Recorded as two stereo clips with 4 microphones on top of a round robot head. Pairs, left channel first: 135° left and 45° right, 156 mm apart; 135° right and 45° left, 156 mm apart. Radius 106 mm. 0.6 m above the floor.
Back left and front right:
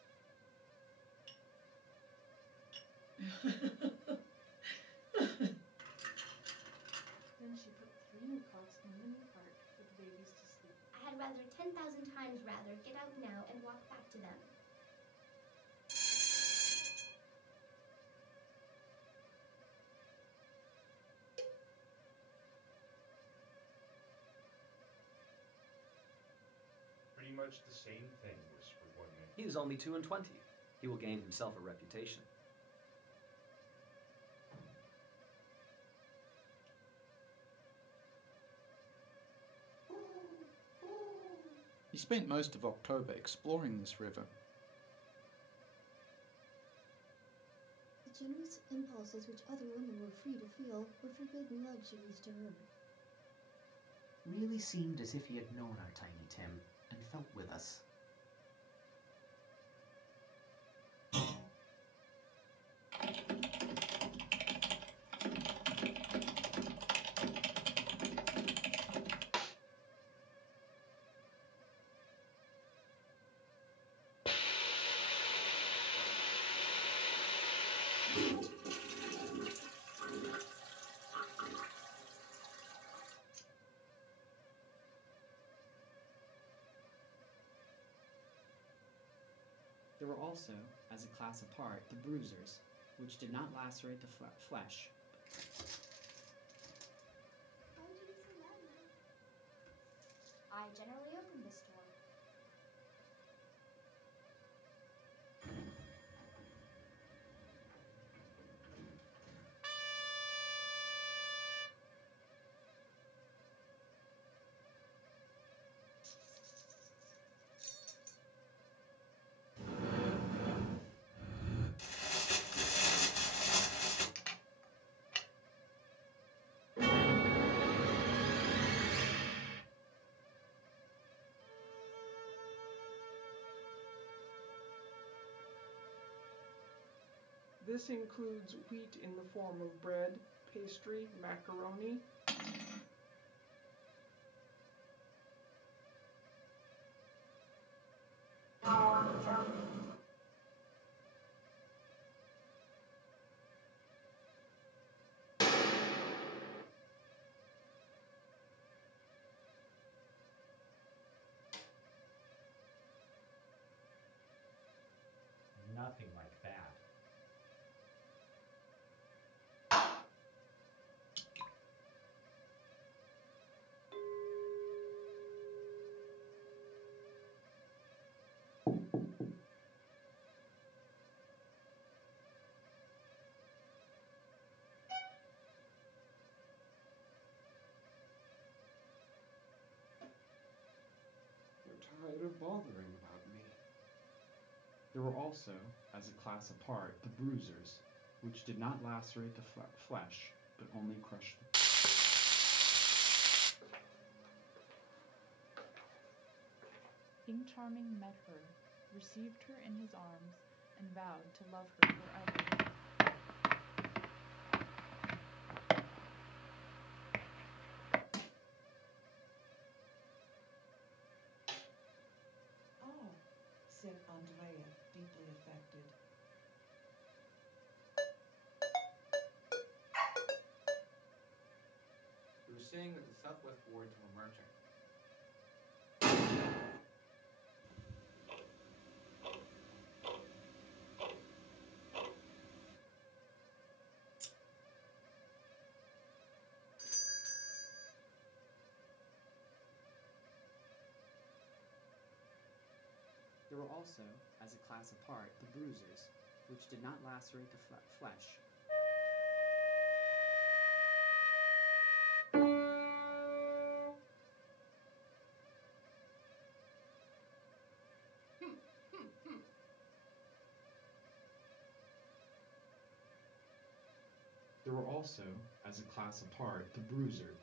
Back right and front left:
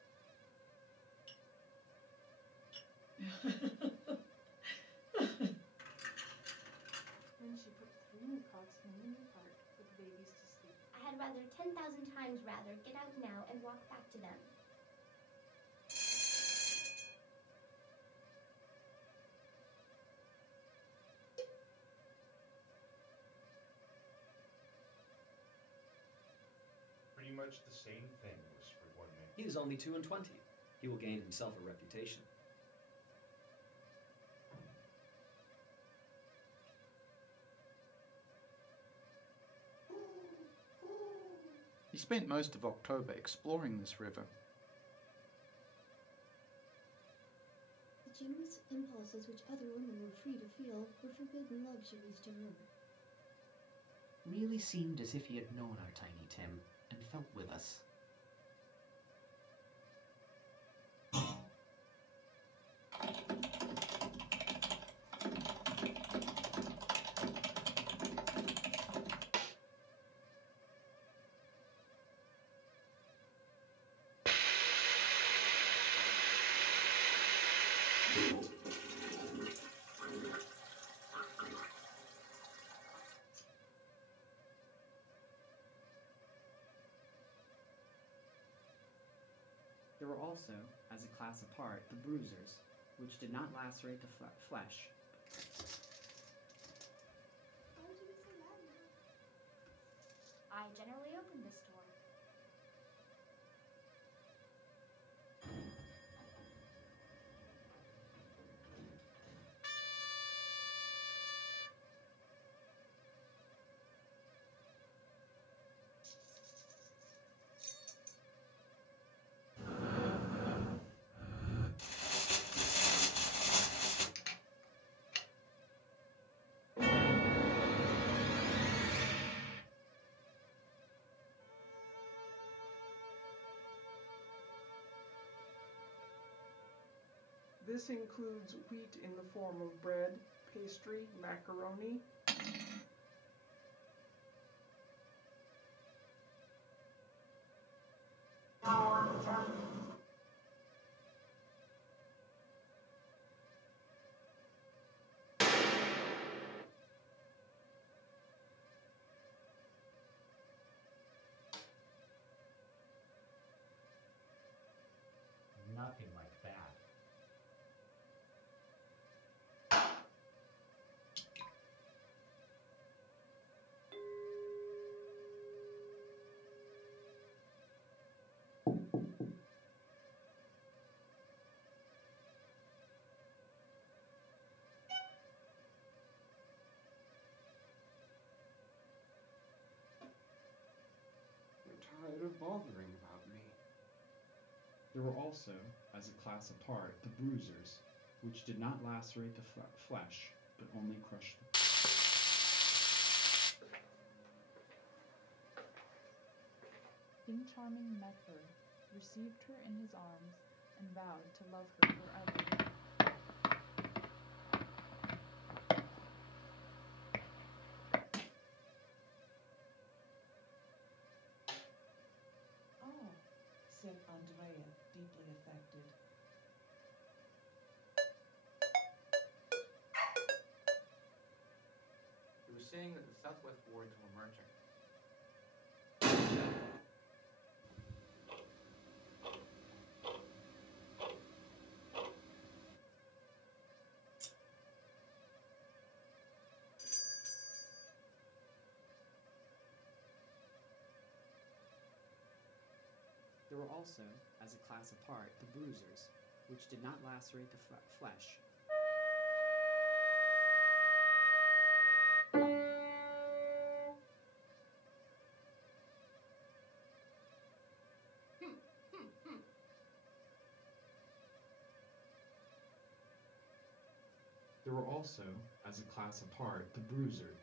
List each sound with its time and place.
1.3 s tapping: 75° right, 2.5 m
3.2 s a giggle: 50° right, 2 m
5.8 s a dropped coin: 110° right, 1.5 m
7.4 s a woman speaking: 60° right, 2.5 m
10.9 s a woman speaking: 50° right, 2.5 m
15.9 s a bell: 30° right, 2.5 m
21.4 s a cowbell: 70° right, 0.9 m
27.2 s a man speaking: 60° right, 3 m
29.4 s a man speaking: 125° right, 1.0 m
34.5 s dripping: 55° right, 1.9 m
39.9 s a bird: 170° right, 1.4 m
41.9 s a man speaking: 30° right, 0.7 m
48.1 s a woman speaking: 105° right, 1.1 m
54.2 s a man speaking: 80° left, 1.0 m
61.1 s a clunk: 60° right, 1.6 m
62.9 s typing on a keyboard: 20° right, 0.7 m
69.3 s a snare drum: 40° left, 0.7 m
74.2 s a hiss: 75° left, 0.5 m
78.1 s a toilet flushing: 30° right, 1.9 m
83.3 s scissors: 55° right, 2.5 m
90.0 s a man speaking: 60° right, 0.8 m
95.3 s crumpling: 45° right, 2.5 m
100.5 s a woman speaking: 110° left, 1.3 m
105.4 s a sliding door: 50° right, 3 m
109.6 s a trumpet: 130° right, 0.6 m
116.0 s keys jangling: straight ahead, 0.8 m
119.6 s breathing: 30° right, 2 m
121.8 s tearing paper: straight behind, 1.5 m
124.2 s a camera shutter: 145° right, 1.0 m
126.8 s a chime: 65° right, 2.5 m
131.4 s a violin: 70° right, 1.6 m
137.6 s a woman speaking: 75° right, 1.3 m
142.3 s cutlery clinking: 50° left, 0.7 m
148.6 s a sliding door: 20° right, 2.5 m
155.4 s a gunshot: 140° left, 1.2 m
161.5 s a snare drum: 165° left, 0.9 m
165.6 s a man speaking: 15° right, 2.5 m
169.7 s a clap: 145° right, 2 m
171.2 s dripping: 125° right, 1.1 m
173.9 s a clink: 5° left, 1.1 m
178.7 s knocking: 160° right, 0.6 m
184.9 s a violin: 25° left, 1.0 m
190.0 s a snare drum: 50° right, 2.5 m
191.7 s a man speaking: 35° right, 0.9 m
194.9 s a man speaking: 150° right, 0.9 m
201.5 s frying: 90° right, 0.6 m
203.6 s footsteps: 105° right, 1.4 m; by 206.9 s 5° right, 1.9 m
207.3 s a woman speaking: 125° right, 0.8 m
211.8 s typing on a keyboard: 130° right, 0.5 m
218.1 s crushing: 155° left, 1.1 m
221.5 s a snare drum: 80° right, 1.9 m
222.8 s a woman speaking: 5° right, 1.3 m
228.0 s a ringtone: 65° left, 0.7 m
229.9 s a dog barking: 140° right, 1.8 m
232.5 s a man speaking: 30° right, 2 m
236.0 s an explosion: 10° right, 1.2 m
237.6 s ticking: 10° right, 0.8 m
244.2 s scissors: 20° right, 1.7 m
246.8 s a doorbell: 125° right, 2 m
253.5 s a man speaking: 85° left, 0.7 m
258.7 s a flute: 150° left, 0.8 m
262.3 s a piano: 75° right, 1.7 m
268.4 s laughter: 35° right, 1.8 m
274.6 s a man speaking: 25° right, 1.6 m